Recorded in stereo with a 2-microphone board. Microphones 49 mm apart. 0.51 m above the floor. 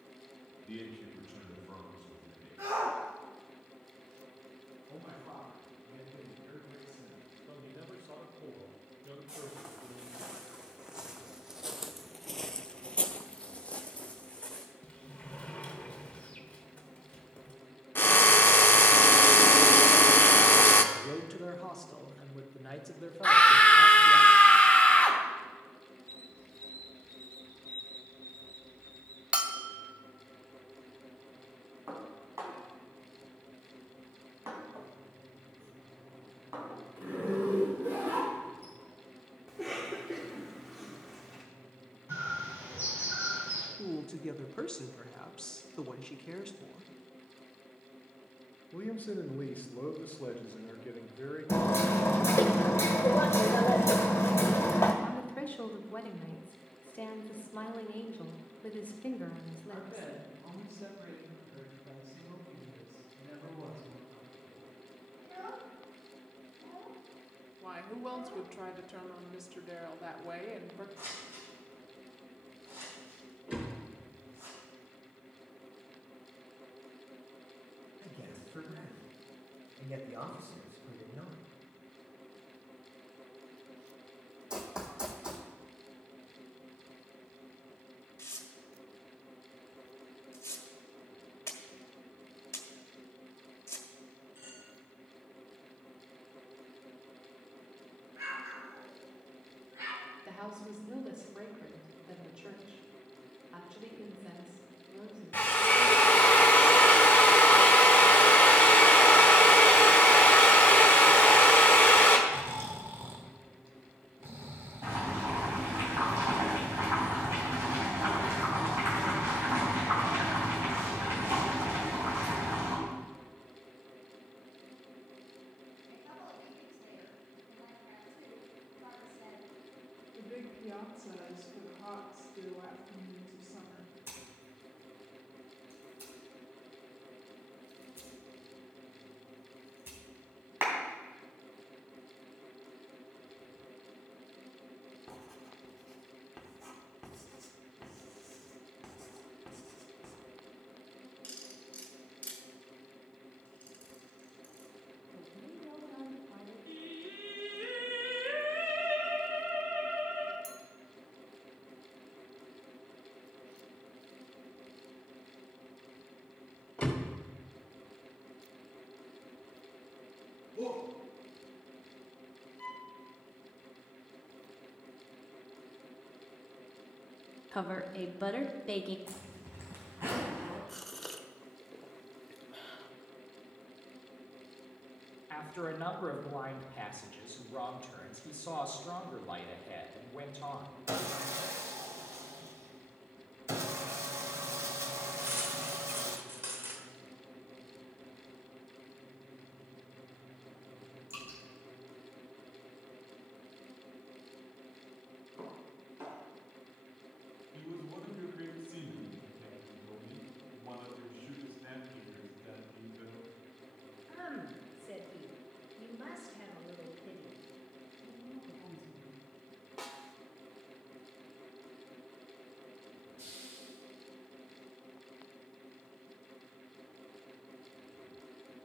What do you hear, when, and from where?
0.7 s a man speaking: 20° left (ahead or behind), 1.3 m; by 2.5 s 30° right (ahead or behind), 3.5 m
2.6 s a shout: 80° right, 5 m
4.9 s a man speaking: 80° right, 4.5 m
7.5 s a man speaking: 50° right (ahead or behind), 2 m
9.3 s footsteps: 20° right (ahead or behind), 2.5 m; by 14.7 s 25° left (ahead or behind), 1.7 m
14.8 s a sliding door: 25° left (ahead or behind), 0.8 m
17.9 s a drill: 45° left (ahead or behind), 0.6 m
20.9 s a man speaking: 10° left (ahead or behind), 0.9 m
23.2 s a scream: 30° left (ahead or behind), 1.3 m
26.1 s a squeak: 50° left (ahead or behind), 0.8 m
29.3 s a bell: 25° right (ahead or behind), 0.7 m
31.9 s dishes clattering: 65° right (ahead or behind), 2.5 m
37.0 s a zipper: 65° right (ahead or behind), 5.5 m
39.5 s a cough: 5° right (ahead or behind), 1.3 m
42.1 s a bird: 60° right (ahead or behind), 3 m
43.8 s a woman speaking: 15° left (ahead or behind), 0.6 m
48.7 s a man speaking: 35° left (ahead or behind), 0.8 m
51.5 s hammering: 65° left (ahead or behind), 1.2 m
55.0 s a woman speaking: 35° left (ahead or behind), 0.9 m
59.7 s a woman speaking: 75° right (ahead or behind), 4 m
65.2 s a child speaking: 80° right, 3.5 m
67.6 s a woman speaking: 10° right (ahead or behind), 0.8 m
71.0 s scissors: 60° right (ahead or behind), 5.5 m
73.5 s a door slam: 25° right (ahead or behind), 3.5 m
78.0 s a man speaking: 55° right (ahead or behind), 2 m
84.5 s running footsteps: 15° right (ahead or behind), 1.7 m
88.2 s tearing paper: 70° left (ahead or behind), 1.1 m
94.3 s a clink: 85° right, 4.5 m
98.2 s an explosion: 85° right, 3 m
100.2 s a woman speaking: 20° right (ahead or behind), 1.3 m
105.3 s a drill: 40° left (ahead or behind), 1.5 m
112.3 s snoring: 50° right (ahead or behind), 1.1 m
114.8 s boiling: 70° right (ahead or behind), 4 m
125.9 s a woman speaking: 80° right, 4.5 m
130.2 s a woman speaking: centre (ahead or behind), 1.3 m
134.1 s scissors: 55° right (ahead or behind), 3 m
140.6 s a clap: 45° right (ahead or behind), 2.5 m
145.1 s writing: 5° left (ahead or behind), 1.4 m
151.2 s cutlery clinking: 30° left (ahead or behind), 1.7 m
155.1 s a woman speaking: 55° right (ahead or behind), 2.5 m
156.7 s singing: 60° right (ahead or behind), 1.9 m
160.4 s a clink: 5° left (ahead or behind), 1.4 m
166.8 s a door slam: 25° left (ahead or behind), 1.5 m
170.6 s a shout: 65° right (ahead or behind), 4.5 m
172.6 s a violin: 25° left (ahead or behind), 1.7 m
177.5 s a woman speaking: 15° left (ahead or behind), 0.8 m
179.1 s a zipper: 60° right (ahead or behind), 3 m
180.7 s a gasp: 5° left (ahead or behind), 0.7 m
185.3 s a man speaking: 30° left (ahead or behind), 1.0 m
190.9 s sawing: 85° right, 0.8 m
195.2 s cutlery clinking: 55° right (ahead or behind), 1.2 m
201.1 s dripping: 55° right (ahead or behind), 2.5 m
205.4 s dishes clattering: 65° right (ahead or behind), 3.5 m
207.5 s a man speaking: 40° right (ahead or behind), 3 m
214.1 s a woman speaking: centre (ahead or behind), 1.5 m
218.0 s a woman speaking: 80° right, 4.5 m
219.8 s a snare drum: 5° left (ahead or behind), 0.8 m
223.2 s a hiss: 65° right (ahead or behind), 5 m